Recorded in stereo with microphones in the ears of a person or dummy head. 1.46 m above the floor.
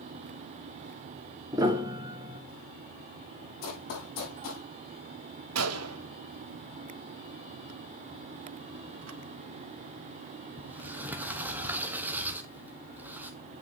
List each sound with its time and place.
1.5 s a piano: 20° right (ahead or behind), 1.5 m
3.6 s running footsteps: 70° left (ahead or behind), 5 m; by 4.6 s 75° left (ahead or behind), 5 m
5.5 s a gunshot: 80° right, 1.0 m
10.6 s a sliding door: 10° right (ahead or behind), 0.9 m